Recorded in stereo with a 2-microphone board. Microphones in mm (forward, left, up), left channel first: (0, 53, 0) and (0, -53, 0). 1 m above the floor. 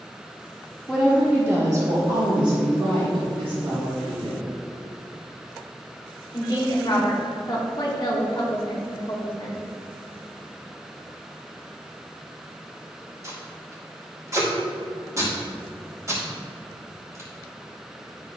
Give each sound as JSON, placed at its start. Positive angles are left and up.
{"t": 0.9, "sound": "a woman speaking", "side_deg": 5, "distance_m": 2.0}
{"t": 6.3, "sound": "a woman speaking", "side_deg": 50, "distance_m": 1.1}
{"t": 13.2, "sound": "tape being pulled", "side_deg": -30, "distance_m": 1.9}